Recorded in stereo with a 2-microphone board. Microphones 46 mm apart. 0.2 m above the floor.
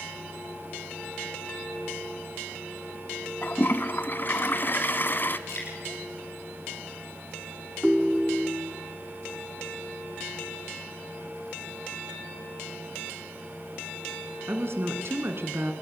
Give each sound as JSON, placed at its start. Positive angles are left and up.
{"t": 3.4, "sound": "a toilet flushing", "side_deg": 45, "distance_m": 0.9}
{"t": 5.5, "sound": "dripping", "side_deg": 65, "distance_m": 5.0}
{"t": 7.8, "sound": "a ringtone", "side_deg": -10, "distance_m": 0.7}
{"t": 14.5, "sound": "a woman speaking", "side_deg": -55, "distance_m": 2.5}